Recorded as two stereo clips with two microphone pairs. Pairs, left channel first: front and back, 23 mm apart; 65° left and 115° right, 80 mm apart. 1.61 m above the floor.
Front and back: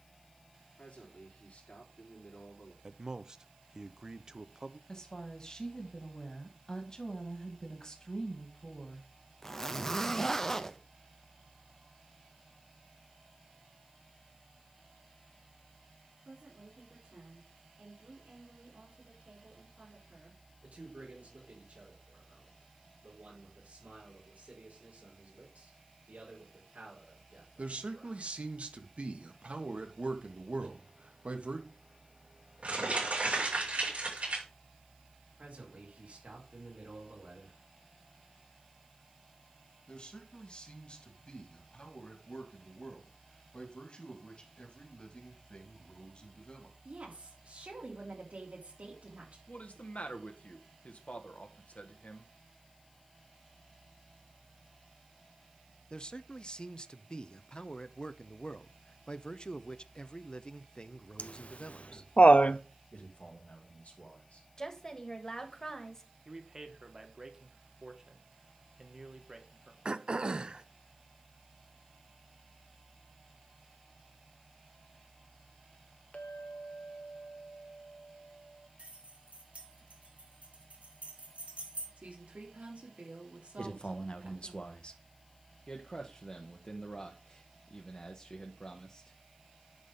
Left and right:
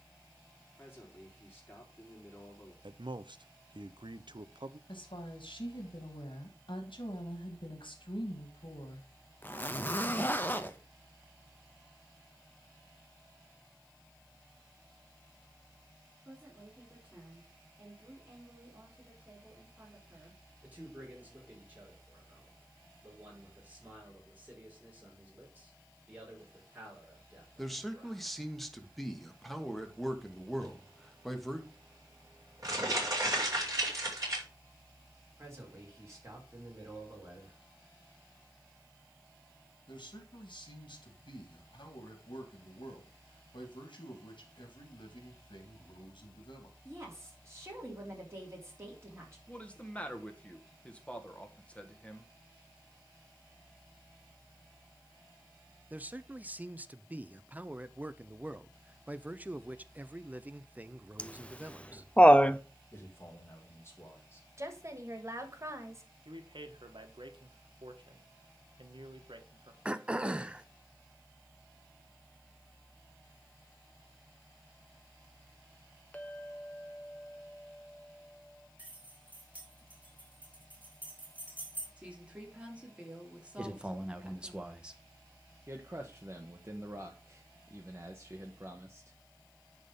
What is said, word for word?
Presently, he stopped in the middle of a... At most, he agreed to a public... As far as she had been aware, Aunt Joanna had been extremely poor. Presently, he returned and drew angrily onto the table in front of her. The two brigands looked at each other for a moment, the one with a smile of lasciviousness on his lips, the other with the pallor of death. There certainly seems to be a power at work in the world, by virtue... Presently, he stopped in the middle of a letter. There certainly seems to be a power at work in the world, by virtue of which every living thing grows and develops. Yes, surely women of David's state did not... What is the matter with you? His father often said to him. There certainly seems to be a power at work in the world, by virtue of which every living thing grows and develops. Hi. It had fallen out in the swats. Just then he heard loud cries. He repaid her by breaking her fortune, and nearly breaking her heart. Season three pounds of veal with salt. It had fallen out in this wise. He had crushed them within the rock, even as she had promised.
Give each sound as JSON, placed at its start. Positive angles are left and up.
{"t": 0.8, "sound": "a man speaking", "azimuth_deg": -5, "distance_m": 3.5}
{"t": 2.8, "sound": "a man speaking", "azimuth_deg": -120, "distance_m": 0.7}
{"t": 4.9, "sound": "a woman speaking", "azimuth_deg": 60, "distance_m": 2.0}
{"t": 9.4, "sound": "a zipper", "azimuth_deg": 55, "distance_m": 0.8}
{"t": 16.2, "sound": "a woman speaking", "azimuth_deg": 170, "distance_m": 4.0}
{"t": 20.6, "sound": "a man speaking", "azimuth_deg": 175, "distance_m": 5.5}
{"t": 27.6, "sound": "a man speaking", "azimuth_deg": 150, "distance_m": 1.4}
{"t": 30.6, "sound": "crumpling", "azimuth_deg": -165, "distance_m": 5.5}
{"t": 35.4, "sound": "a man speaking", "azimuth_deg": -170, "distance_m": 4.0}
{"t": 39.9, "sound": "a man speaking", "azimuth_deg": 45, "distance_m": 2.5}
{"t": 46.9, "sound": "a woman speaking", "azimuth_deg": -175, "distance_m": 3.5}
{"t": 49.5, "sound": "a man speaking", "azimuth_deg": -15, "distance_m": 1.4}
{"t": 55.9, "sound": "a man speaking", "azimuth_deg": -50, "distance_m": 0.6}
{"t": 61.2, "sound": "laughter", "azimuth_deg": -15, "distance_m": 0.6}
{"t": 62.9, "sound": "a man speaking", "azimuth_deg": 5, "distance_m": 2.5}
{"t": 64.6, "sound": "a woman speaking", "azimuth_deg": -65, "distance_m": 1.7}
{"t": 66.2, "sound": "a man speaking", "azimuth_deg": -115, "distance_m": 1.5}
{"t": 69.8, "sound": "throat clearing", "azimuth_deg": 175, "distance_m": 0.5}
{"t": 76.1, "sound": "a clink", "azimuth_deg": -10, "distance_m": 1.2}
{"t": 78.8, "sound": "keys jangling", "azimuth_deg": 175, "distance_m": 6.0}
{"t": 82.0, "sound": "a woman speaking", "azimuth_deg": 170, "distance_m": 2.5}
{"t": 83.6, "sound": "a man speaking", "azimuth_deg": -40, "distance_m": 1.1}
{"t": 85.7, "sound": "a man speaking", "azimuth_deg": -60, "distance_m": 1.0}